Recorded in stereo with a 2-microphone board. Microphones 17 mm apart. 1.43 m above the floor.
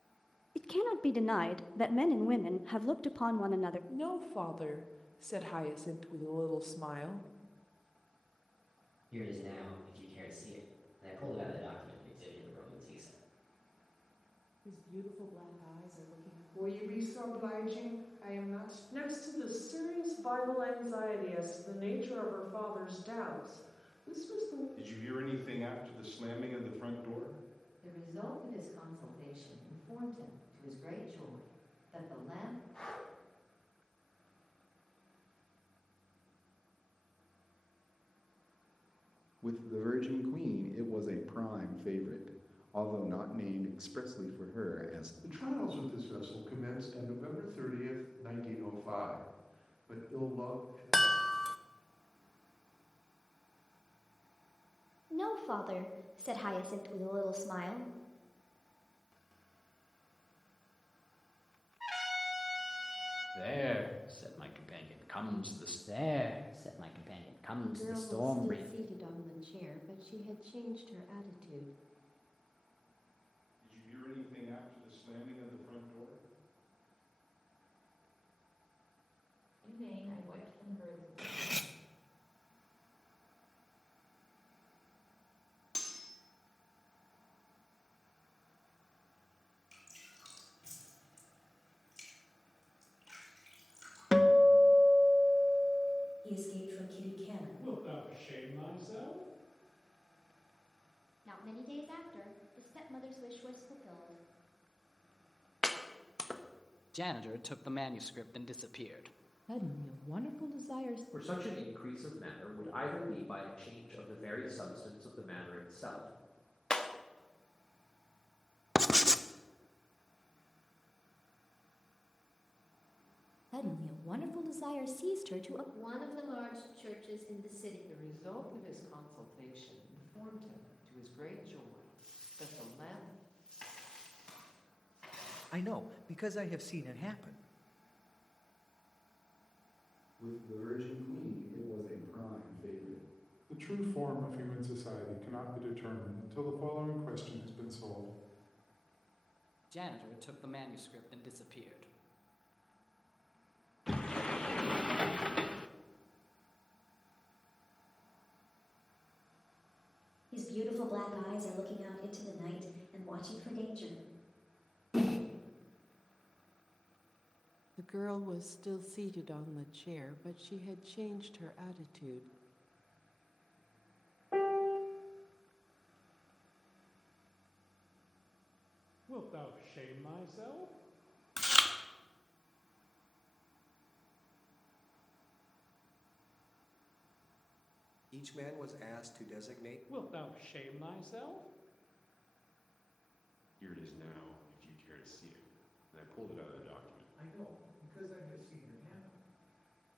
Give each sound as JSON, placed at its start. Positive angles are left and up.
{"t": 0.6, "sound": "a woman speaking", "side_deg": 50, "distance_m": 0.6}
{"t": 3.9, "sound": "a woman speaking", "side_deg": 35, "distance_m": 1.2}
{"t": 9.1, "sound": "a man speaking", "side_deg": -75, "distance_m": 6.5}
{"t": 14.7, "sound": "a woman speaking", "side_deg": 40, "distance_m": 1.4}
{"t": 16.5, "sound": "a woman speaking", "side_deg": 85, "distance_m": 4.0}
{"t": 18.9, "sound": "a woman speaking", "side_deg": 80, "distance_m": 3.5}
{"t": 24.8, "sound": "a man speaking", "side_deg": -55, "distance_m": 3.0}
{"t": 27.8, "sound": "a woman speaking", "side_deg": -80, "distance_m": 7.0}
{"t": 32.7, "sound": "breathing", "side_deg": 60, "distance_m": 3.0}
{"t": 39.4, "sound": "a man speaking", "side_deg": -45, "distance_m": 1.6}
{"t": 45.2, "sound": "a man speaking", "side_deg": -65, "distance_m": 3.5}
{"t": 50.9, "sound": "a chime", "side_deg": 30, "distance_m": 0.8}
{"t": 55.1, "sound": "a woman speaking", "side_deg": -65, "distance_m": 1.6}
{"t": 61.8, "sound": "a trumpet", "side_deg": -25, "distance_m": 2.5}
{"t": 63.4, "sound": "a man speaking", "side_deg": 85, "distance_m": 1.6}
{"t": 65.9, "sound": "a man speaking", "side_deg": 15, "distance_m": 0.8}
{"t": 67.6, "sound": "a woman speaking", "side_deg": -70, "distance_m": 1.8}
{"t": 73.6, "sound": "a man speaking", "side_deg": -70, "distance_m": 8.0}
{"t": 79.6, "sound": "a woman speaking", "side_deg": 50, "distance_m": 5.0}
{"t": 81.2, "sound": "cutlery clinking", "side_deg": -45, "distance_m": 0.8}
{"t": 85.8, "sound": "cutlery clinking", "side_deg": 55, "distance_m": 2.0}
{"t": 89.7, "sound": "dripping", "side_deg": -40, "distance_m": 5.0}
{"t": 94.1, "sound": "a guitar", "side_deg": -35, "distance_m": 0.8}
{"t": 96.2, "sound": "a woman speaking", "side_deg": 10, "distance_m": 5.0}
{"t": 97.6, "sound": "a man speaking", "side_deg": -90, "distance_m": 4.0}
{"t": 101.2, "sound": "a woman speaking", "side_deg": -85, "distance_m": 2.5}
{"t": 105.6, "sound": "chopping", "side_deg": 45, "distance_m": 1.0}
{"t": 106.9, "sound": "a man speaking", "side_deg": 55, "distance_m": 0.6}
{"t": 109.5, "sound": "a woman speaking", "side_deg": -70, "distance_m": 0.7}
{"t": 111.1, "sound": "a man speaking", "side_deg": 50, "distance_m": 2.0}
{"t": 116.7, "sound": "breaking glass", "side_deg": 50, "distance_m": 1.1}
{"t": 118.8, "sound": "writing", "side_deg": -35, "distance_m": 0.5}
{"t": 123.5, "sound": "a woman speaking", "side_deg": 10, "distance_m": 1.2}
{"t": 125.7, "sound": "a woman speaking", "side_deg": 35, "distance_m": 2.0}
{"t": 127.9, "sound": "a woman speaking", "side_deg": 85, "distance_m": 3.0}
{"t": 132.0, "sound": "a dropped coin", "side_deg": 65, "distance_m": 4.5}
{"t": 135.5, "sound": "a man speaking", "side_deg": -45, "distance_m": 0.7}
{"t": 140.2, "sound": "a man speaking", "side_deg": 10, "distance_m": 5.0}
{"t": 143.5, "sound": "a man speaking", "side_deg": -5, "distance_m": 3.5}
{"t": 149.7, "sound": "a man speaking", "side_deg": 10, "distance_m": 1.3}
{"t": 153.9, "sound": "a sliding door", "side_deg": 75, "distance_m": 0.6}
{"t": 160.3, "sound": "a woman speaking", "side_deg": 65, "distance_m": 3.0}
{"t": 164.9, "sound": "a whoosh", "side_deg": -10, "distance_m": 1.2}
{"t": 167.8, "sound": "a woman speaking", "side_deg": -30, "distance_m": 0.6}
{"t": 174.3, "sound": "a piano", "side_deg": -35, "distance_m": 1.1}
{"t": 179.1, "sound": "a man speaking", "side_deg": -85, "distance_m": 1.1}
{"t": 181.4, "sound": "chewing", "side_deg": 30, "distance_m": 0.9}
{"t": 188.1, "sound": "a man speaking", "side_deg": 10, "distance_m": 1.2}
{"t": 189.9, "sound": "a man speaking", "side_deg": 80, "distance_m": 1.4}
{"t": 193.6, "sound": "a man speaking", "side_deg": 80, "distance_m": 2.5}
{"t": 197.2, "sound": "a man speaking", "side_deg": -85, "distance_m": 5.5}